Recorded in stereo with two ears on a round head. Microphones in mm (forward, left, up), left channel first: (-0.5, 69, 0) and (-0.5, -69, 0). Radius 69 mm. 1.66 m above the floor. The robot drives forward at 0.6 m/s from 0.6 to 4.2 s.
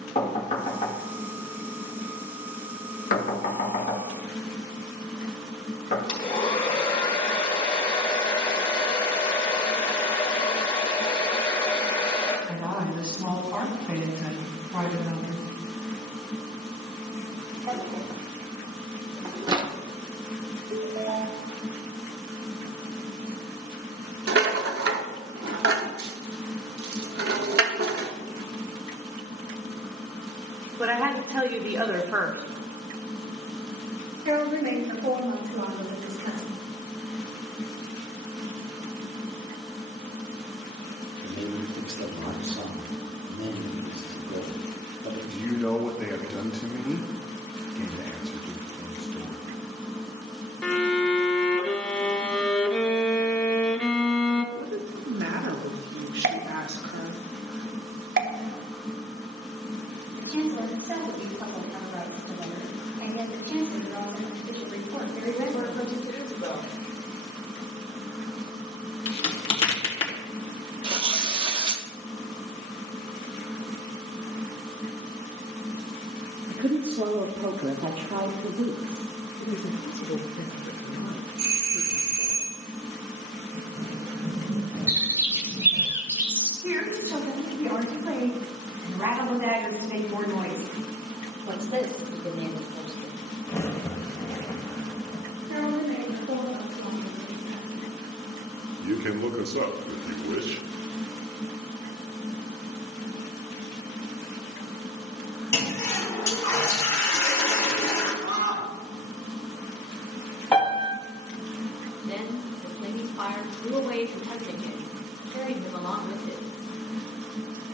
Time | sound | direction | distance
0.1 | knocking | 35° left (ahead or behind) | 1.9 m
6.1 | a hair dryer | 35° left (ahead or behind) | 4.5 m
12.5 | a woman speaking | 10° right (ahead or behind) | 4 m
17.7 | a drawer | 30° right (ahead or behind) | 0.8 m
20.7 | a ringtone | 35° right (ahead or behind) | 2 m
24.3 | a rattle | 75° right (ahead or behind) | 0.9 m
30.8 | a woman speaking | 10° right (ahead or behind) | 1.2 m
34.2 | a woman speaking | 45° right (ahead or behind) | 3 m
41.2 | a man speaking | 45° right (ahead or behind) | 4.5 m
45.3 | a man speaking | centre (ahead or behind) | 0.7 m
50.6 | a violin | 10° left (ahead or behind) | 0.8 m
54.5 | a woman speaking | 80° right | 0.9 m
56.2 | a pop | 60° right (ahead or behind) | 1.0 m
60.2 | a woman speaking | 10° right (ahead or behind) | 4 m
65.2 | a woman speaking | 35° left (ahead or behind) | 1.8 m
69.0 | a crack | 40° left (ahead or behind) | 1.9 m
70.8 | tearing paper | 30° right (ahead or behind) | 0.8 m
76.5 | a woman speaking | 35° right (ahead or behind) | 0.7 m
79.4 | a woman speaking | 75° left (ahead or behind) | 1.5 m
81.4 | a doorbell | 80° right | 4.5 m
83.5 | running footsteps | 30° right (ahead or behind) | 1.9 m
84.9 | a bird | 15° right (ahead or behind) | 2 m
86.6 | a woman speaking | 15° right (ahead or behind) | 4 m
91.5 | a woman speaking | 35° right (ahead or behind) | 2 m
93.5 | a crack | 15° left (ahead or behind) | 0.9 m
95.5 | a woman speaking | 90° right | 2.5 m
98.8 | a man speaking | 75° right (ahead or behind) | 0.9 m
105.5 | a toilet flushing | 20° left (ahead or behind) | 4 m
108.2 | a scream | 60° right (ahead or behind) | 4.5 m
110.5 | a piano | 10° left (ahead or behind) | 4 m
112.1 | a woman speaking | 5° right (ahead or behind) | 3 m